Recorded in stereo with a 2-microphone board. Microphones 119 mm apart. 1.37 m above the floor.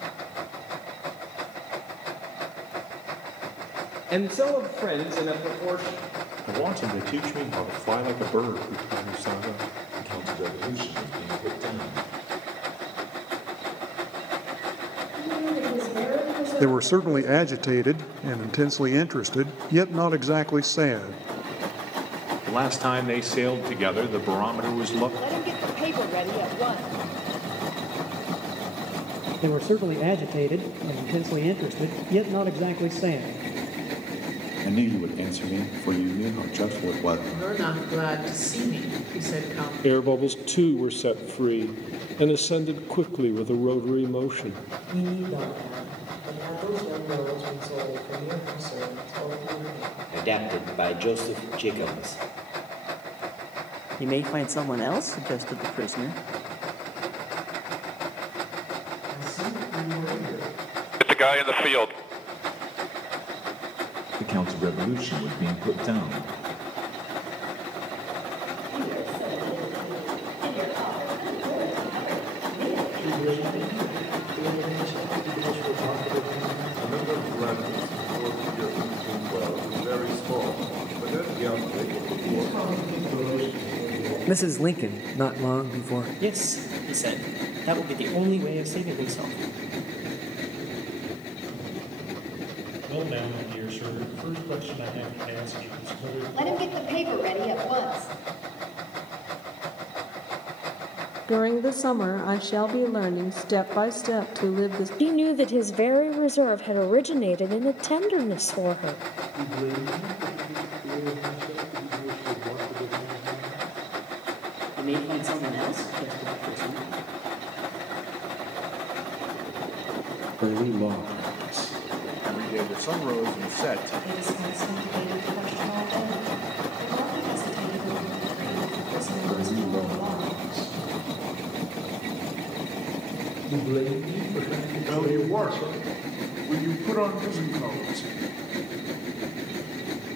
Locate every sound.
4.1 s a man speaking: 5° right (ahead or behind), 1.0 m; by 6.0 s 35° right (ahead or behind), 3.5 m
6.4 s a man speaking: 75° right (ahead or behind), 2.5 m
10.0 s a man speaking: 45° right (ahead or behind), 4 m
15.2 s a woman speaking: 25° right (ahead or behind), 7.5 m
16.6 s a man speaking: 25° right (ahead or behind), 0.5 m
22.5 s a man speaking: 5° right (ahead or behind), 1.8 m
25.2 s a woman speaking: 60° left (ahead or behind), 1.5 m
29.4 s a man speaking: 80° right, 1.0 m
34.6 s a man speaking: 60° left (ahead or behind), 2 m
37.3 s a woman speaking: 10° right (ahead or behind), 4.5 m
39.8 s a man speaking: 65° left (ahead or behind), 0.8 m
44.9 s a woman speaking: 65° right (ahead or behind), 5.5 m
50.1 s a man speaking: 85° left, 3 m
54.0 s a woman speaking: 20° left (ahead or behind), 0.8 m
59.1 s a man speaking: 15° right (ahead or behind), 9 m
61.0 s a man speaking: 5° left (ahead or behind), 0.6 m
64.2 s a man speaking: 35° right (ahead or behind), 1.6 m
68.7 s a woman speaking: 85° right, 8 m
73.0 s a man speaking: 65° right (ahead or behind), 5 m
76.8 s a man speaking: 15° right (ahead or behind), 5.5 m
82.2 s a man speaking: 70° right (ahead or behind), 10 m
84.3 s a man speaking: 20° left (ahead or behind), 0.7 m
86.2 s a man speaking: 75° right (ahead or behind), 1.8 m
92.9 s a man speaking: 80° right, 5.5 m
96.3 s a woman speaking: 80° left, 3.5 m
101.3 s a woman speaking: 35° left (ahead or behind), 1.1 m
105.0 s a woman speaking: 65° left (ahead or behind), 0.6 m
109.3 s a man speaking: 80° right, 3 m
114.8 s a woman speaking: 75° right (ahead or behind), 4 m
120.4 s a man speaking: 60° right (ahead or behind), 1.5 m
122.3 s a man speaking: 15° left (ahead or behind), 1.6 m
124.0 s a woman speaking: 80° right, 6.5 m
129.3 s a man speaking: 35° right (ahead or behind), 2 m
133.5 s a man speaking: 40° left (ahead or behind), 4.5 m
134.9 s a woman speaking: centre (ahead or behind), 4 m